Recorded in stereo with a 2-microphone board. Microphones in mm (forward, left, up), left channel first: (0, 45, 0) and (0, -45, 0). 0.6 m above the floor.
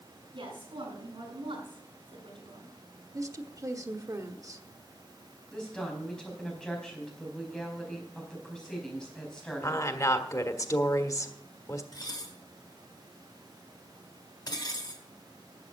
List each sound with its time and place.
0.3 s a woman speaking: 65° right (ahead or behind), 6.5 m; by 2.7 s 70° right (ahead or behind), 5.5 m
3.1 s a woman speaking: 40° right (ahead or behind), 1.1 m
5.5 s a woman speaking: 10° left (ahead or behind), 4.5 m
9.6 s a woman speaking: 35° left (ahead or behind), 1.3 m
11.9 s dishes clattering: 45° left (ahead or behind), 1.5 m